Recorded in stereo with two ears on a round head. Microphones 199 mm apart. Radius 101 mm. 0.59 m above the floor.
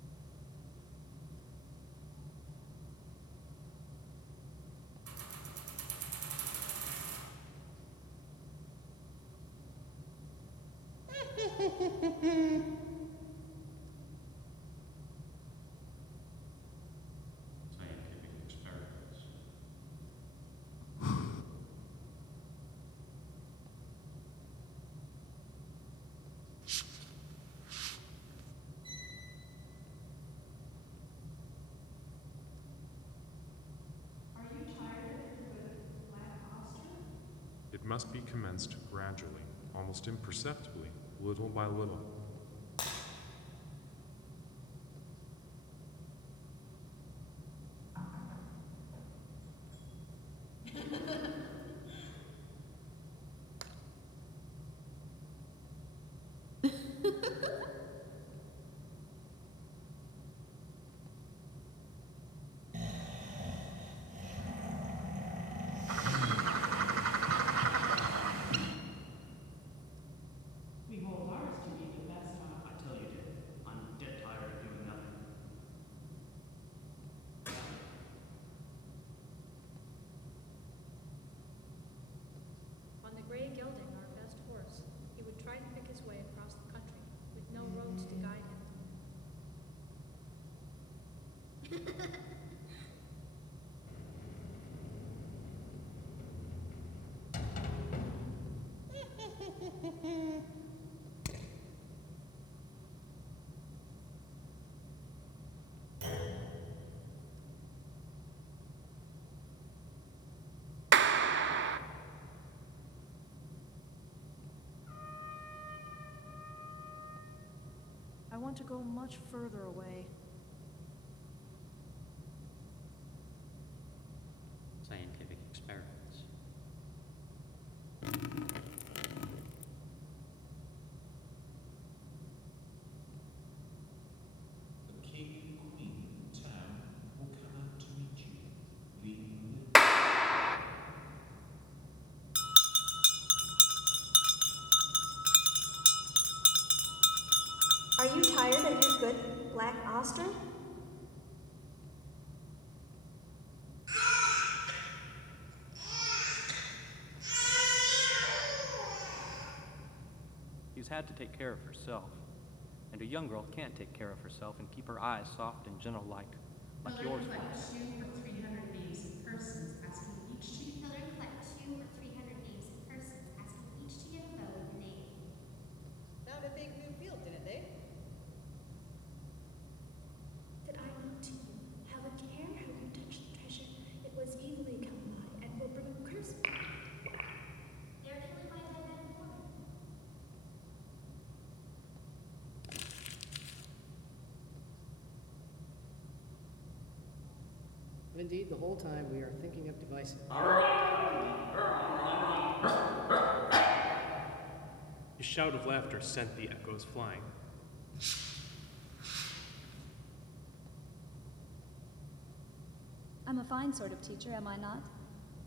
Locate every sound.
5.1 s keys jangling: 75° right (ahead or behind), 2 m
11.1 s laughter: 40° right (ahead or behind), 1.2 m
17.7 s a man speaking: 55° right (ahead or behind), 4 m
20.8 s breathing: 55° left (ahead or behind), 0.8 m
26.6 s a whoosh: 75° right (ahead or behind), 0.6 m
28.8 s a violin: 25° right (ahead or behind), 5.5 m
34.4 s a woman speaking: 65° left (ahead or behind), 5 m
37.7 s a man speaking: 55° left (ahead or behind), 1.2 m
42.8 s breaking glass: 20° left (ahead or behind), 5.5 m
48.0 s a running tap: 15° right (ahead or behind), 3 m
50.6 s laughter: 30° left (ahead or behind), 4 m
53.6 s tapping: 50° right (ahead or behind), 0.9 m
56.6 s a giggle: 30° right (ahead or behind), 1.1 m
62.7 s snoring: 35° right (ahead or behind), 2.5 m
65.9 s a bird: 70° right (ahead or behind), 1.2 m
70.9 s a woman speaking: 30° left (ahead or behind), 5 m
72.6 s a man speaking: 20° left (ahead or behind), 5.5 m
77.5 s a gunshot: 10° left (ahead or behind), 8 m
83.0 s a woman speaking: 45° right (ahead or behind), 1.8 m
87.6 s a phone buzzing: 30° left (ahead or behind), 1.7 m
91.6 s laughter: 55° right (ahead or behind), 1.8 m
93.9 s a sliding door: 40° left (ahead or behind), 2 m
98.9 s laughter: 30° right (ahead or behind), 1.2 m
101.2 s hammering: 85° left, 2 m
106.0 s a clunk: 85° right, 9.5 m
110.9 s a clap: 50° right (ahead or behind), 0.6 m
114.9 s a trumpet: 80° left, 7 m
118.3 s a woman speaking: centre (ahead or behind), 0.8 m
124.8 s a man speaking: 45° left (ahead or behind), 1.5 m
128.0 s dripping: 55° left (ahead or behind), 0.6 m
134.9 s a man speaking: 25° right (ahead or behind), 4 m
139.8 s a clap: centre (ahead or behind), 0.8 m
142.3 s a bell: 5° right (ahead or behind), 0.7 m
148.0 s a woman speaking: 15° right (ahead or behind), 1.9 m
153.9 s a baby crying: 15° right (ahead or behind), 5 m
160.8 s a man speaking: 5° left (ahead or behind), 0.6 m
166.8 s a woman speaking: 45° left (ahead or behind), 7.5 m
170.8 s a woman speaking: 40° left (ahead or behind), 5 m
176.3 s a woman speaking: 35° left (ahead or behind), 2 m
180.7 s a woman speaking: 40° right (ahead or behind), 2.5 m
186.4 s a gasp: 25° right (ahead or behind), 2 m
188.0 s a woman speaking: 65° left (ahead or behind), 9 m
192.6 s crumpling: 30° left (ahead or behind), 1.0 m
198.1 s a man speaking: 40° right (ahead or behind), 1.4 m
200.3 s a dog barking: 20° left (ahead or behind), 3.5 m
205.2 s a man speaking: 40° left (ahead or behind), 1.3 m
207.9 s a whoosh: 50° right (ahead or behind), 2.5 m
213.3 s a woman speaking: 20° right (ahead or behind), 0.9 m